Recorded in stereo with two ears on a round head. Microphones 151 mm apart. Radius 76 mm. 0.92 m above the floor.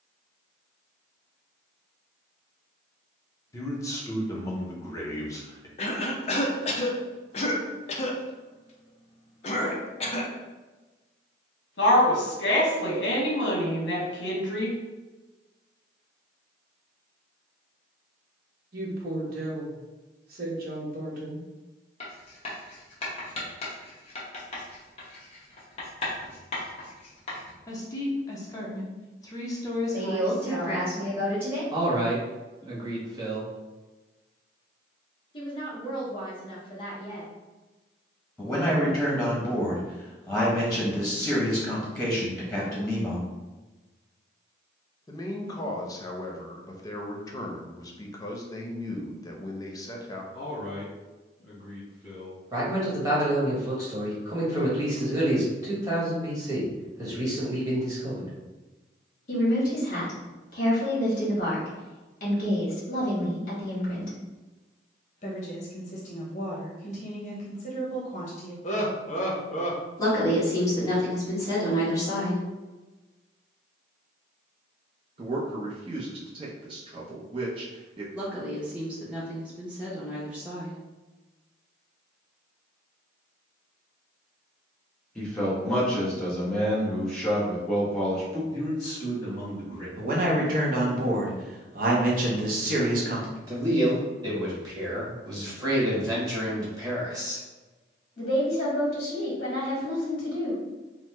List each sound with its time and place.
3.5 s a man speaking: 20° left (ahead or behind), 0.6 m
5.8 s a cough: 40° left (ahead or behind), 0.6 m
11.8 s a woman speaking: 75° left (ahead or behind), 1.1 m
18.7 s a woman speaking: 60° right (ahead or behind), 1.0 m
22.0 s writing: 35° left (ahead or behind), 0.8 m
27.7 s a woman speaking: 20° left (ahead or behind), 0.6 m
29.9 s a woman speaking: 15° right (ahead or behind), 1.2 m
31.7 s a man speaking: 25° right (ahead or behind), 0.8 m
35.3 s a woman speaking: 30° left (ahead or behind), 0.8 m
38.4 s a man speaking: 5° left (ahead or behind), 0.7 m
45.1 s a man speaking: 20° left (ahead or behind), 0.5 m
50.3 s a man speaking: 55° left (ahead or behind), 1.8 m
52.5 s a man speaking: 20° right (ahead or behind), 1.1 m
59.3 s a woman speaking: 55° left (ahead or behind), 1.4 m
65.2 s a woman speaking: 45° left (ahead or behind), 0.7 m
68.6 s laughter: 45° left (ahead or behind), 0.7 m
70.0 s a woman speaking: 20° left (ahead or behind), 1.3 m
75.2 s a man speaking: 30° right (ahead or behind), 0.6 m
78.2 s a woman speaking: 10° right (ahead or behind), 0.5 m
85.2 s a man speaking: 5° left (ahead or behind), 1.0 m
88.5 s a man speaking: 30° left (ahead or behind), 0.9 m
90.0 s a man speaking: 55° right (ahead or behind), 0.8 m
93.5 s a man speaking: 25° right (ahead or behind), 1.2 m
98.2 s a woman speaking: 60° left (ahead or behind), 1.6 m